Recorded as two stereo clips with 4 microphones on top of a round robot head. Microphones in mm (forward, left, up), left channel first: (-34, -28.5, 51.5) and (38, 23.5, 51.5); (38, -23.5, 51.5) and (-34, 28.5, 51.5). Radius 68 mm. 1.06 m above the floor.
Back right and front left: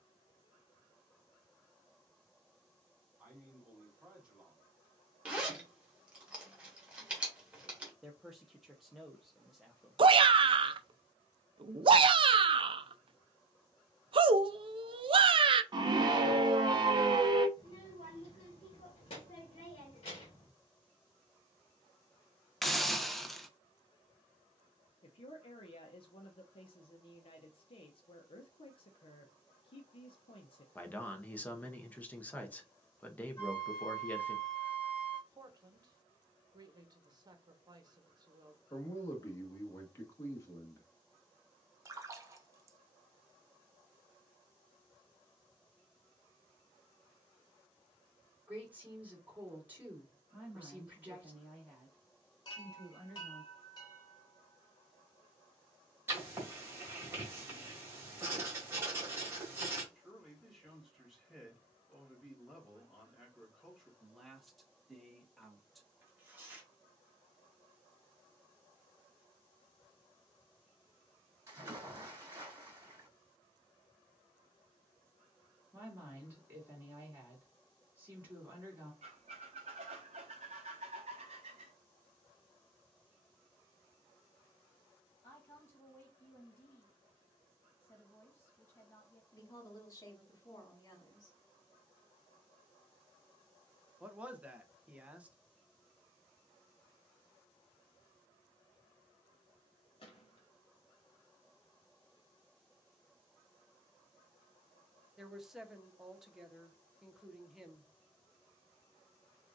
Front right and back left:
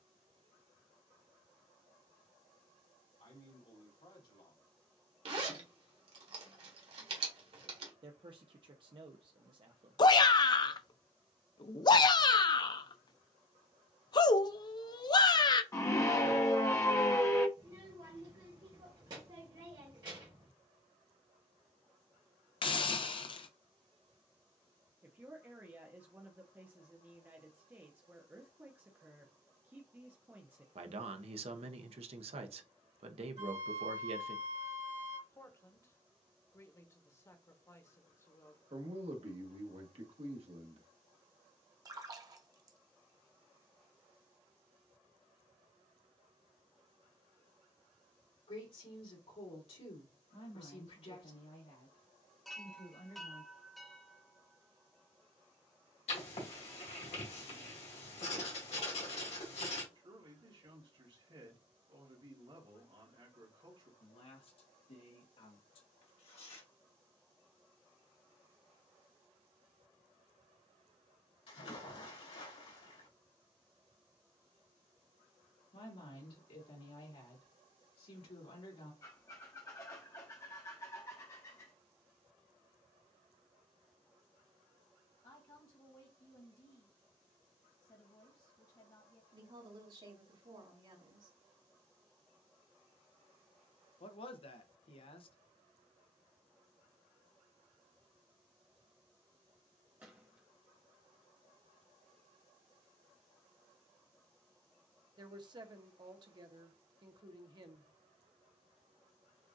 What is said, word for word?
Their persecutrix knows in this afro. Hoo-yah! Hoo-yah! Hoo-wah! No one because he got those lay eggs. If your area is one of the places in the United States where earthquakes occur, keep these points in. By dawn, he saw many interesting sights, but day broke before he had finished. Portland, greatly to the sacrifice of its will. From Willoughby, we went to Cleveland. Great seams of coal, too, were seen projecting. I had into underground. Surely this youngster's head ought to be level on agricultural. Last day out. My mind, if any I had, seemed to have undergone. I come to awake you indeed, said a voice which had not yet been called a little shaver before all the others. What was that? He asked. There were seven altogether, including him.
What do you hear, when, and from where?
3.2 s a man speaking: 45° right, 3 m
5.2 s a zipper: 115° left, 1.3 m
8.0 s a man speaking: 125° left, 0.6 m
10.0 s a shout: 5° left, 0.6 m
15.7 s a scream: 15° left, 0.6 m
17.6 s a child speaking: 170° right, 1.4 m
22.6 s a hiss: 55° right, 0.7 m
25.0 s a woman speaking: 150° right, 0.7 m
30.8 s a man speaking: 145° left, 0.7 m
33.4 s a flute: 150° left, 2.5 m
35.3 s a man speaking: 15° left, 1.1 m
38.7 s a man speaking: 155° left, 1.4 m
41.9 s a splash: 95° left, 0.8 m
48.5 s a woman speaking: 35° right, 3 m
50.3 s a woman speaking: 45° right, 1.7 m
52.5 s a chime: 125° right, 0.6 m
56.1 s writing: 30° right, 1.9 m
60.0 s a man speaking: 125° left, 2.5 m
64.0 s a man speaking: 55° right, 1.4 m
66.0 s tearing paper: 35° right, 1.8 m
71.5 s a splash: 25° right, 3.5 m
75.7 s a woman speaking: 30° right, 2.5 m
79.0 s a squeak: 20° left, 0.7 m
85.2 s a woman speaking: 80° right, 1.5 m
89.3 s a woman speaking: 170° left, 2.5 m
94.0 s a man speaking: 40° right, 0.7 m
100.0 s a gunshot: 150° right, 0.9 m
105.2 s a woman speaking: 120° left, 1.0 m